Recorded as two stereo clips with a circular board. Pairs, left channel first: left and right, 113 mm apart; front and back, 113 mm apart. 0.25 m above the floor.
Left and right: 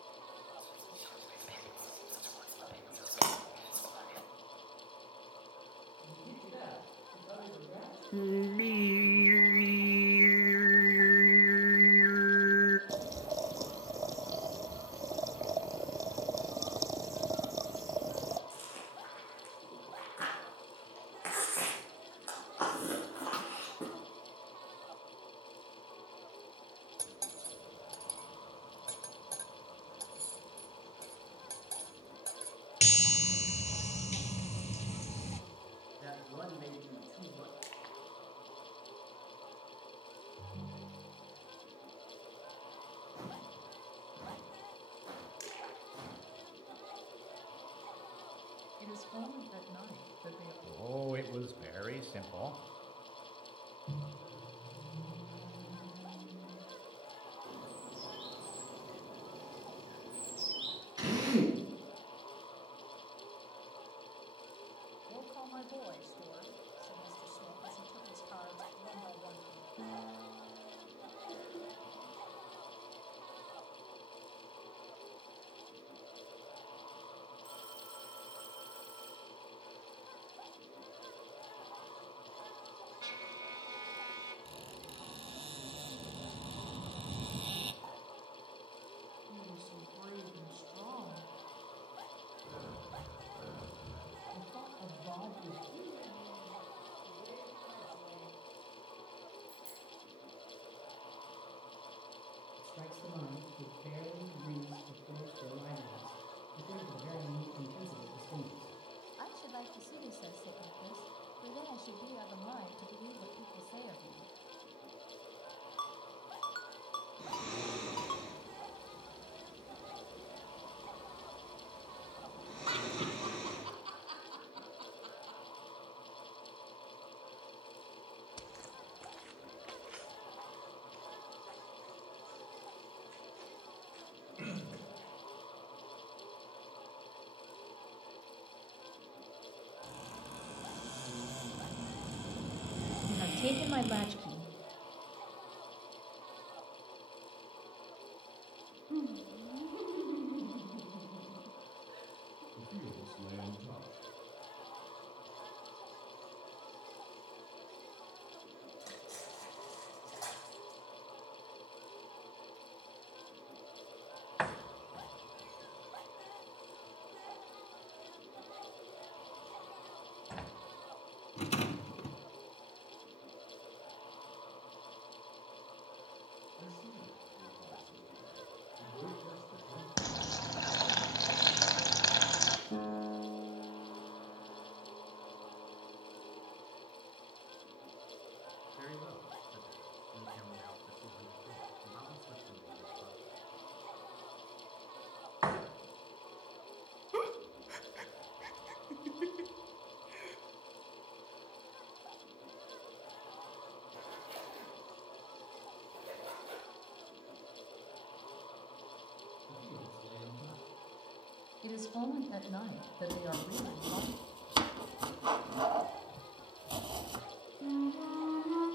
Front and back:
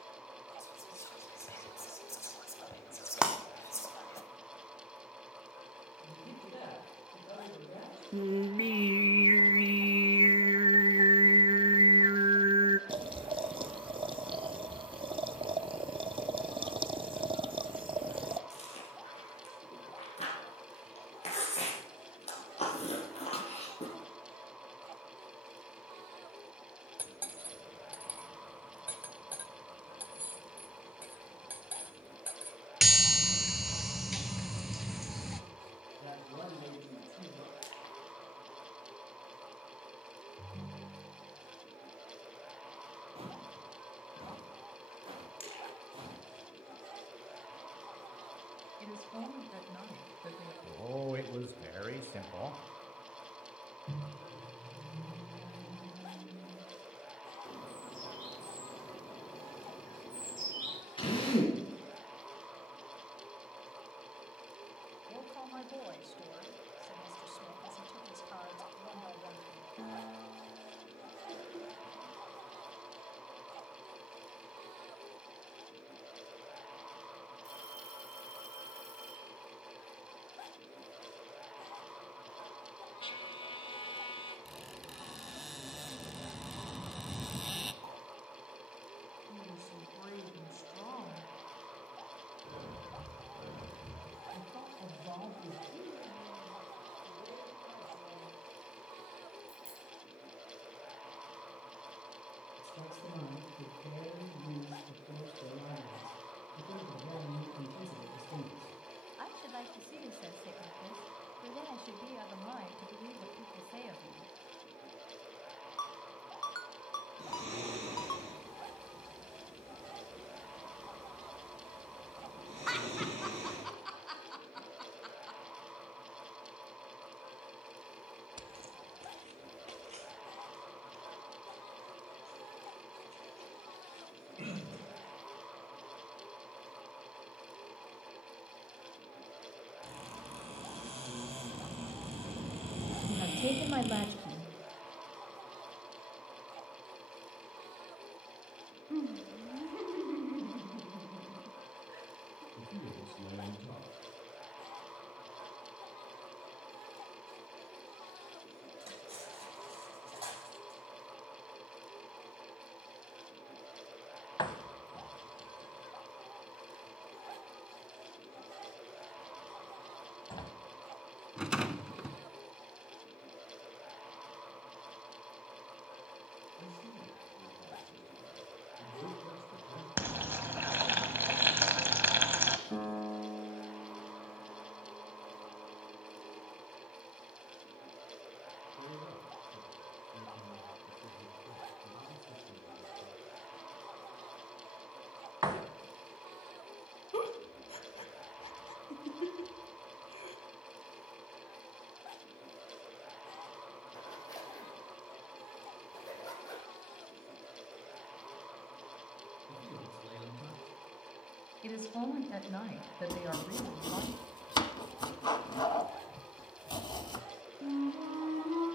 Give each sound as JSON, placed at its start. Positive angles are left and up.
{"t": 0.6, "sound": "whispering", "azimuth_deg": -30, "distance_m": 1.5}
{"t": 3.2, "sound": "breaking glass", "azimuth_deg": -100, "distance_m": 1.6}
{"t": 6.0, "sound": "a woman speaking", "azimuth_deg": 35, "distance_m": 7.5}
{"t": 8.1, "sound": "singing", "azimuth_deg": 140, "distance_m": 0.7}
{"t": 12.9, "sound": "boiling", "azimuth_deg": -145, "distance_m": 0.6}
{"t": 18.5, "sound": "chewing", "azimuth_deg": 20, "distance_m": 4.5}
{"t": 23.3, "sound": "a snare drum", "azimuth_deg": 15, "distance_m": 3.0}
{"t": 27.0, "sound": "cutlery clinking", "azimuth_deg": -120, "distance_m": 0.6}
{"t": 32.8, "sound": "a chime", "azimuth_deg": 90, "distance_m": 0.9}
{"t": 36.0, "sound": "a man speaking", "azimuth_deg": -155, "distance_m": 4.0}
{"t": 37.6, "sound": "crushing", "azimuth_deg": 30, "distance_m": 1.8}
{"t": 40.4, "sound": "a ringtone", "azimuth_deg": -130, "distance_m": 0.9}
{"t": 43.1, "sound": "footsteps", "azimuth_deg": -150, "distance_m": 2.5}
{"t": 45.4, "sound": "crushing", "azimuth_deg": 30, "distance_m": 7.5}
{"t": 48.8, "sound": "a woman speaking", "azimuth_deg": -110, "distance_m": 1.1}
{"t": 50.6, "sound": "a man speaking", "azimuth_deg": -150, "distance_m": 1.0}
{"t": 53.9, "sound": "a microwave", "azimuth_deg": 90, "distance_m": 1.8}
{"t": 57.5, "sound": "a bird", "azimuth_deg": -60, "distance_m": 4.0}
{"t": 61.0, "sound": "a drill", "azimuth_deg": -40, "distance_m": 4.0}
{"t": 65.1, "sound": "a woman speaking", "azimuth_deg": 90, "distance_m": 1.5}
{"t": 69.8, "sound": "a piano", "azimuth_deg": 85, "distance_m": 5.0}
{"t": 71.3, "sound": "a cough", "azimuth_deg": 135, "distance_m": 3.5}
{"t": 77.4, "sound": "a phone ringing", "azimuth_deg": -160, "distance_m": 8.0}
{"t": 83.0, "sound": "a trumpet", "azimuth_deg": -35, "distance_m": 0.8}
{"t": 84.5, "sound": "a squeak", "azimuth_deg": -90, "distance_m": 0.7}
{"t": 87.8, "sound": "a pop", "azimuth_deg": 155, "distance_m": 7.0}
{"t": 89.3, "sound": "a woman speaking", "azimuth_deg": -55, "distance_m": 2.0}
{"t": 92.4, "sound": "breathing", "azimuth_deg": -155, "distance_m": 7.0}
{"t": 94.3, "sound": "a man speaking", "azimuth_deg": 155, "distance_m": 1.6}
{"t": 95.7, "sound": "a woman speaking", "azimuth_deg": -130, "distance_m": 4.0}
{"t": 99.5, "sound": "a bicycle bell", "azimuth_deg": 145, "distance_m": 4.5}
{"t": 102.6, "sound": "a man speaking", "azimuth_deg": 10, "distance_m": 5.0}
{"t": 109.2, "sound": "a woman speaking", "azimuth_deg": 105, "distance_m": 1.1}
{"t": 115.8, "sound": "a ringtone", "azimuth_deg": 50, "distance_m": 0.8}
{"t": 117.2, "sound": "snoring", "azimuth_deg": 175, "distance_m": 6.0}
{"t": 122.7, "sound": "laughter", "azimuth_deg": -90, "distance_m": 2.5}
{"t": 128.4, "sound": "footsteps", "azimuth_deg": 135, "distance_m": 0.5}
{"t": 134.4, "sound": "throat clearing", "azimuth_deg": -165, "distance_m": 7.5}
{"t": 139.8, "sound": "a squeak", "azimuth_deg": -155, "distance_m": 2.5}
{"t": 143.1, "sound": "a woman speaking", "azimuth_deg": -160, "distance_m": 1.1}
{"t": 148.9, "sound": "laughter", "azimuth_deg": -120, "distance_m": 1.5}
{"t": 152.6, "sound": "a man speaking", "azimuth_deg": -40, "distance_m": 5.0}
{"t": 158.8, "sound": "cutlery clinking", "azimuth_deg": 150, "distance_m": 7.5}
{"t": 164.4, "sound": "a door slam", "azimuth_deg": 0, "distance_m": 1.0}
{"t": 171.4, "sound": "a rattle", "azimuth_deg": 95, "distance_m": 0.7}
{"t": 176.6, "sound": "a man speaking", "azimuth_deg": 30, "distance_m": 6.5}
{"t": 180.0, "sound": "frying", "azimuth_deg": 120, "distance_m": 1.1}
{"t": 182.7, "sound": "a piano", "azimuth_deg": 90, "distance_m": 3.0}
{"t": 188.8, "sound": "a man speaking", "azimuth_deg": 180, "distance_m": 3.0}
{"t": 195.4, "sound": "a door slam", "azimuth_deg": -140, "distance_m": 1.5}
{"t": 197.1, "sound": "a giggle", "azimuth_deg": -5, "distance_m": 0.9}
{"t": 203.9, "sound": "a zipper", "azimuth_deg": -60, "distance_m": 3.0}
{"t": 209.5, "sound": "a man speaking", "azimuth_deg": 90, "distance_m": 4.5}
{"t": 211.6, "sound": "a woman speaking", "azimuth_deg": 70, "distance_m": 1.2}
{"t": 213.1, "sound": "chopping", "azimuth_deg": -50, "distance_m": 0.7}
{"t": 217.6, "sound": "a flute", "azimuth_deg": -175, "distance_m": 4.0}